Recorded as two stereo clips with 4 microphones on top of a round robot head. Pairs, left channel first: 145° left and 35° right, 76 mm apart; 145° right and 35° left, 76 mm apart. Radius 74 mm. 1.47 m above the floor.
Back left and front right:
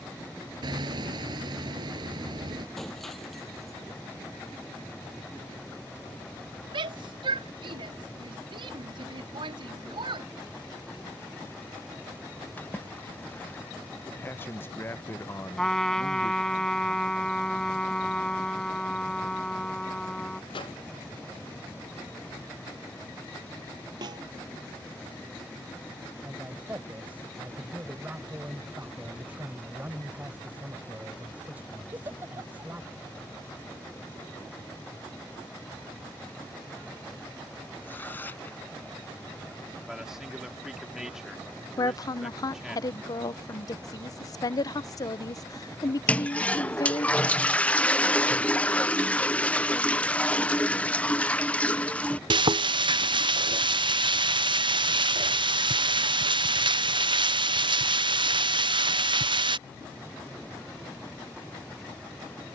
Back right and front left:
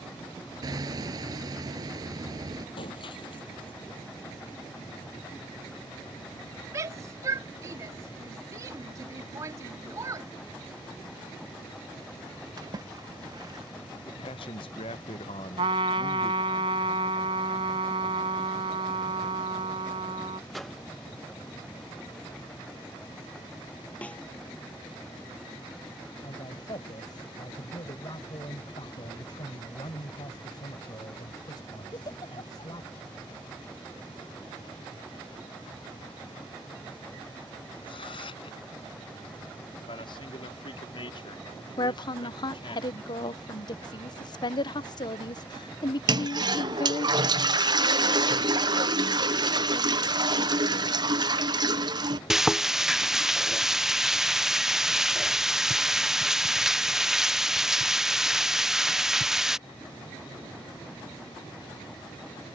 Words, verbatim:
Mister Venus seems to be pointing north. Actions grafted on As I said this, I could hear the rattle and battle of the train running past the cemeteries and fish ponds and slapping. About a singular freak of nature. Whereupon the hot-headed girl from Dixie suspended hostilities and became a very...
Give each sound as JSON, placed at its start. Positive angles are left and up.
{"t": 0.6, "sound": "hammering", "azimuth_deg": -5}
{"t": 2.8, "sound": "breaking glass", "azimuth_deg": -130}
{"t": 6.7, "sound": "a shout", "azimuth_deg": -15}
{"t": 12.6, "sound": "a splash", "azimuth_deg": 75}
{"t": 14.0, "sound": "a man speaking", "azimuth_deg": -150}
{"t": 15.6, "sound": "a trumpet", "azimuth_deg": 60}
{"t": 20.5, "sound": "a microwave", "azimuth_deg": 130}
{"t": 24.0, "sound": "a snare drum", "azimuth_deg": -70}
{"t": 26.2, "sound": "a man speaking", "azimuth_deg": -105}
{"t": 31.9, "sound": "a giggle", "azimuth_deg": -100}
{"t": 37.8, "sound": "tearing paper", "azimuth_deg": -150}
{"t": 39.9, "sound": "a man speaking", "azimuth_deg": -120}
{"t": 41.8, "sound": "a woman speaking", "azimuth_deg": -175}
{"t": 46.1, "sound": "a toilet flushing", "azimuth_deg": 70}
{"t": 52.3, "sound": "frying", "azimuth_deg": -50}